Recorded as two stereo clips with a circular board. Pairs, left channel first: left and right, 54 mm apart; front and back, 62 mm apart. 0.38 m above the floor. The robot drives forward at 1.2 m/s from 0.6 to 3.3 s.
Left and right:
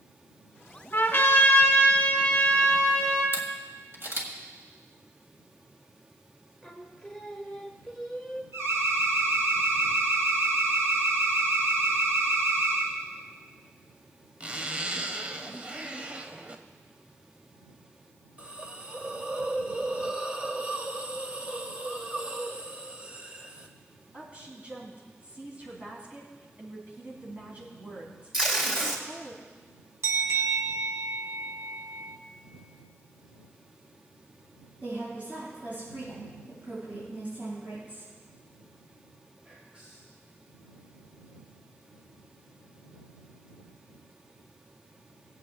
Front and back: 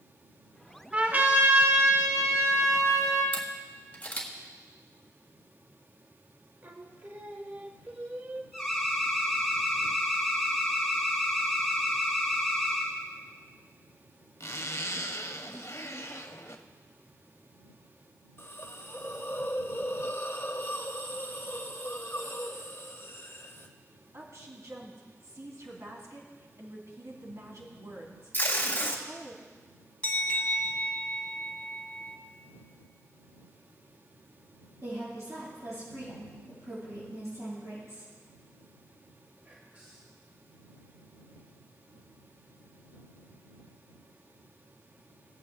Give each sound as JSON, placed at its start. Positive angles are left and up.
{"t": 0.9, "sound": "a trumpet", "azimuth_deg": 120, "distance_m": 1.5}
{"t": 3.3, "sound": "a camera shutter", "azimuth_deg": -55, "distance_m": 1.7}
{"t": 6.6, "sound": "singing", "azimuth_deg": 165, "distance_m": 1.0}
{"t": 8.5, "sound": "an alarm", "azimuth_deg": -95, "distance_m": 3.0}
{"t": 14.4, "sound": "a zipper", "azimuth_deg": -25, "distance_m": 0.7}
{"t": 18.4, "sound": "a hiss", "azimuth_deg": -30, "distance_m": 0.9}
{"t": 24.1, "sound": "a woman speaking", "azimuth_deg": -150, "distance_m": 2.5}
{"t": 28.3, "sound": "tape being pulled", "azimuth_deg": -15, "distance_m": 1.7}
{"t": 30.0, "sound": "a bell", "azimuth_deg": -65, "distance_m": 1.5}
{"t": 34.8, "sound": "a woman speaking", "azimuth_deg": -145, "distance_m": 5.5}
{"t": 39.4, "sound": "whispering", "azimuth_deg": -135, "distance_m": 1.7}